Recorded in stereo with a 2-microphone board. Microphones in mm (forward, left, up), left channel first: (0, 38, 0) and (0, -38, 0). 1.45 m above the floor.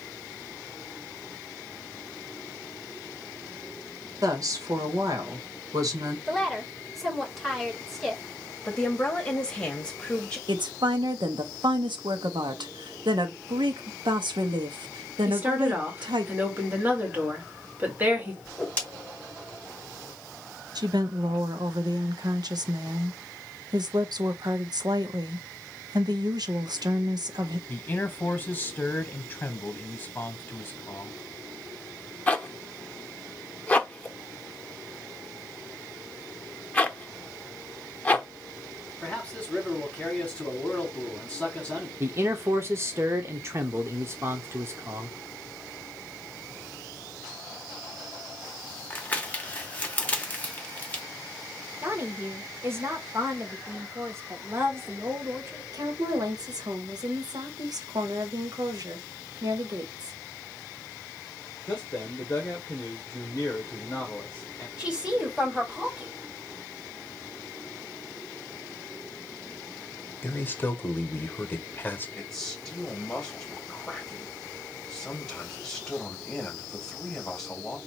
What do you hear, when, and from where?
4.2 s a woman speaking: 55° right (ahead or behind), 1.5 m
6.3 s a woman speaking: centre (ahead or behind), 2 m
8.7 s a woman speaking: 15° left (ahead or behind), 2 m
10.5 s a woman speaking: 80° right, 0.9 m
15.3 s a woman speaking: 25° right (ahead or behind), 2 m
18.4 s a whoosh: 15° left (ahead or behind), 2.5 m
20.8 s a woman speaking: 65° right (ahead or behind), 0.8 m
27.7 s a man speaking: 30° left (ahead or behind), 1.1 m
32.3 s a zipper: 20° left (ahead or behind), 0.7 m
39.0 s a man speaking: 15° left (ahead or behind), 2.5 m
42.0 s a man speaking: 35° right (ahead or behind), 0.7 m
48.9 s crumpling: 20° left (ahead or behind), 1.2 m
51.8 s a woman speaking: 35° right (ahead or behind), 1.2 m
55.7 s a woman speaking: 60° right (ahead or behind), 1.4 m
61.7 s a man speaking: 30° left (ahead or behind), 1.1 m
64.8 s a woman speaking: 15° right (ahead or behind), 3 m
70.2 s a man speaking: 25° left (ahead or behind), 0.9 m
72.2 s a man speaking: 10° left (ahead or behind), 2.5 m